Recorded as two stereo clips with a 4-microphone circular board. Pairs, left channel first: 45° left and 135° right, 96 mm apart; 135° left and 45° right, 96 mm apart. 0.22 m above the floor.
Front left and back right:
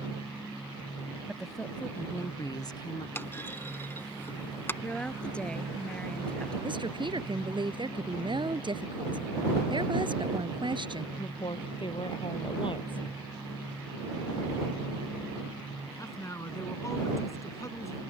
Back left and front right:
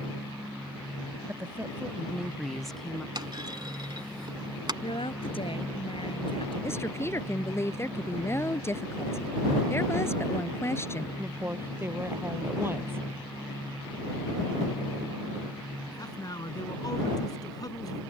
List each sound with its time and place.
1.3 s a woman speaking: 60° right; by 3.0 s 55° left
3.1 s a clunk: 20° right
4.8 s a woman speaking: 125° left
6.6 s a woman speaking: 165° right
11.2 s a woman speaking: 20° left
15.9 s a man speaking: 95° left